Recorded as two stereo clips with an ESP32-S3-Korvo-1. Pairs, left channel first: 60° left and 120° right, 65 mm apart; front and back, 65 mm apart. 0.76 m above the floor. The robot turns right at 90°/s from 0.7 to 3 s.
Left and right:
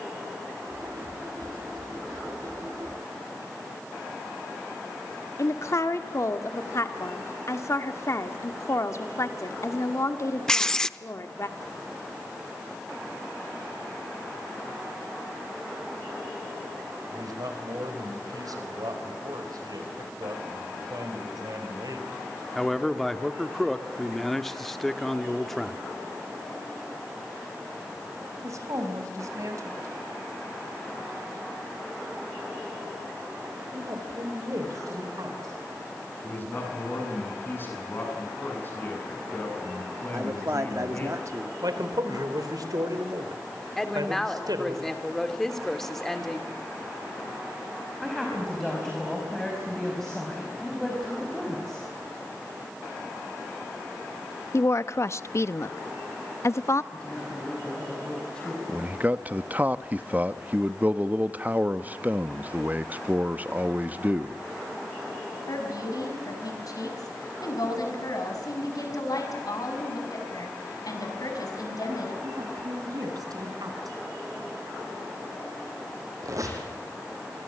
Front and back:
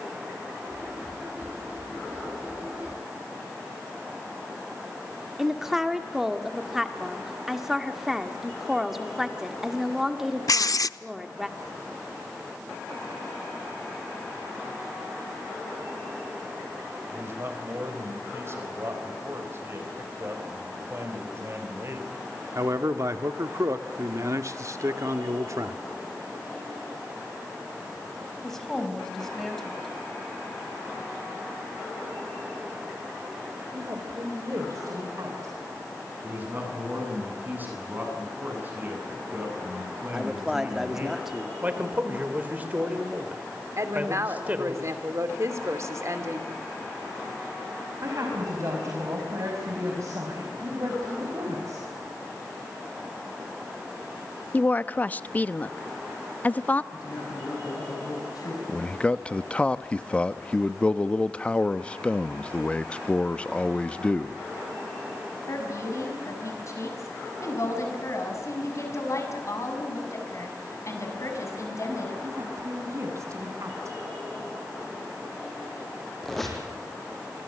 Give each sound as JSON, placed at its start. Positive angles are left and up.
{"t": 5.4, "sound": "a woman speaking", "azimuth_deg": 100, "distance_m": 2.0}
{"t": 10.5, "sound": "writing", "azimuth_deg": -15, "distance_m": 0.6}
{"t": 17.1, "sound": "a man speaking", "azimuth_deg": -130, "distance_m": 4.5}
{"t": 22.6, "sound": "a man speaking", "azimuth_deg": 150, "distance_m": 1.4}
{"t": 28.4, "sound": "a woman speaking", "azimuth_deg": -80, "distance_m": 4.5}
{"t": 33.7, "sound": "a woman speaking", "azimuth_deg": -145, "distance_m": 4.0}
{"t": 36.2, "sound": "a man speaking", "azimuth_deg": 120, "distance_m": 8.5}
{"t": 40.1, "sound": "a man speaking", "azimuth_deg": -95, "distance_m": 2.0}
{"t": 41.6, "sound": "a man speaking", "azimuth_deg": -115, "distance_m": 3.0}
{"t": 43.8, "sound": "a woman speaking", "azimuth_deg": 145, "distance_m": 2.5}
{"t": 48.0, "sound": "a woman speaking", "azimuth_deg": 145, "distance_m": 5.5}
{"t": 54.5, "sound": "a woman speaking", "azimuth_deg": 55, "distance_m": 0.7}
{"t": 56.9, "sound": "a woman speaking", "azimuth_deg": -15, "distance_m": 5.5}
{"t": 58.7, "sound": "a man speaking", "azimuth_deg": -65, "distance_m": 0.7}
{"t": 65.5, "sound": "a woman speaking", "azimuth_deg": 40, "distance_m": 6.5}
{"t": 72.2, "sound": "a woman speaking", "azimuth_deg": -140, "distance_m": 6.5}
{"t": 76.2, "sound": "a squeak", "azimuth_deg": -85, "distance_m": 5.0}